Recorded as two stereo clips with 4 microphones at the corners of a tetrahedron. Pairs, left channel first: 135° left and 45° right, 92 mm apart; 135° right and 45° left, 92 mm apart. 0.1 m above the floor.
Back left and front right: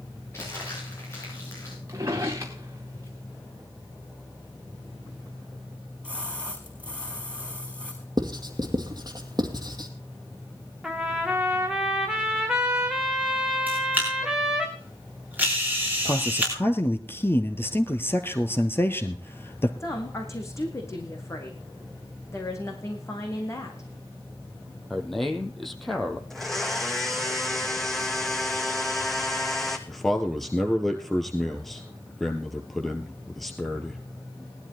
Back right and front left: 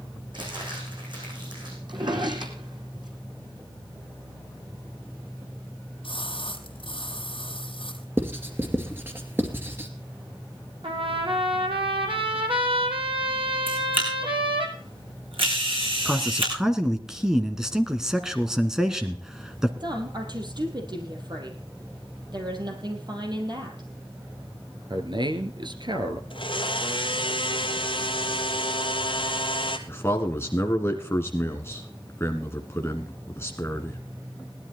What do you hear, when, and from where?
0.3 s crumpling: 75° left, 7.5 m
1.9 s a drawer: 10° left, 2.5 m
6.0 s a splash: 150° right, 3 m
8.2 s writing: 15° right, 1.9 m
10.8 s a trumpet: 35° left, 2.5 m
13.7 s a camera shutter: 25° left, 4.5 m
16.1 s a man speaking: 120° left, 1.6 m
19.8 s a woman speaking: 80° left, 3.5 m
24.9 s a man speaking: 50° left, 2 m
26.3 s a blender: 140° right, 1.8 m
29.9 s a man speaking: 140° right, 1.4 m